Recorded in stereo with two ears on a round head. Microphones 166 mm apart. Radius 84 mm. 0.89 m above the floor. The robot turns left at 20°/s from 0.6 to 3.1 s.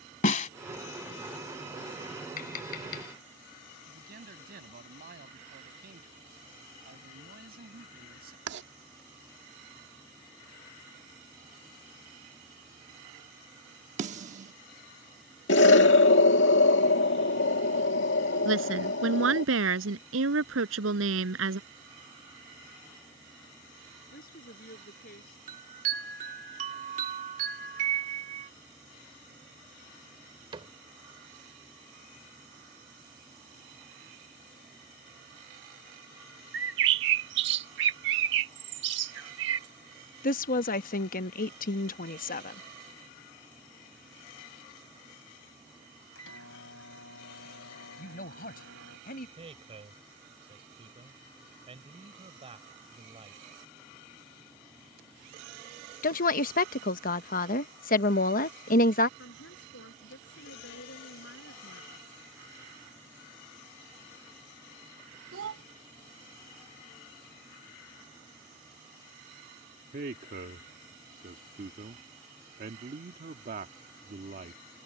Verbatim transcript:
began their din about a mile before they came to us. Out of their noise and weeping they said, Listen, when one bears an irreproachable name as this was a view of the case. This was, I think, in eighteen twenty-seven. You've no heart. Any Keiko, says Peter, and lead her back to the light. Don't you want your spectacles, Godfather? Said Romola, in anxiety. From henceforth, this single-day reminds me. Keiko, says Pluto, and lead her back to the light.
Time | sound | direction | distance
0.2 | a snare drum | 45° left (ahead or behind) | ?
2.4 | tapping | 50° left (ahead or behind) | ?
3.9 | a man speaking | 55° right (ahead or behind) | ?
8.5 | writing | 70° right (ahead or behind) | ?
14.0 | a snare drum | 40° right (ahead or behind) | ?
15.5 | an explosion | 70° left (ahead or behind) | ?
18.4 | a woman speaking | 85° right | ?
24.1 | a woman speaking | 50° left (ahead or behind) | ?
25.5 | a chime | 40° right (ahead or behind) | ?
30.5 | a cupboard door | 25° right (ahead or behind) | ?
36.5 | a bird | 70° right (ahead or behind) | ?
40.2 | a woman speaking | 50° left (ahead or behind) | ?
46.1 | a microwave | 85° left | ?
48.0 | a man speaking | 45° left (ahead or behind) | ?
49.4 | a man speaking | 35° right (ahead or behind) | ?
56.0 | a woman speaking | 45° left (ahead or behind) | ?
59.2 | a woman speaking | 65° left (ahead or behind) | ?
65.3 | a child speaking | 85° right | ?
69.9 | a man speaking | 45° right (ahead or behind) | ?